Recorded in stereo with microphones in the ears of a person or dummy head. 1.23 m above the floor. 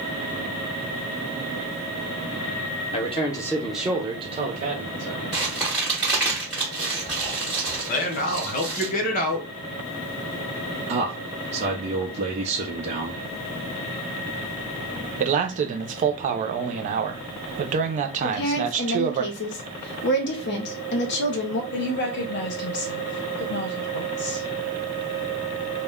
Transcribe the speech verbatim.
I returned to Sydney's shoulder to tell the Cadman so. And I'll help you get it out. Ah, sighed the old lady, sitting down. It lasted in its full power only an hour, but during that time snatched two of our... The parents in many cases were indifferent, and the children more... But he recognized himself, but not at once.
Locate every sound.
2.9 s a man speaking: 30° left (ahead or behind), 0.7 m; by 5.2 s 60° right (ahead or behind), 0.9 m
5.3 s a crack: centre (ahead or behind), 0.9 m
7.9 s a man speaking: 45° left (ahead or behind), 1.1 m
10.9 s a man speaking: 35° right (ahead or behind), 0.6 m
15.2 s a man speaking: 40° right (ahead or behind), 0.5 m
18.2 s a woman speaking: 55° left (ahead or behind), 0.6 m
21.7 s a woman speaking: 50° left (ahead or behind), 0.7 m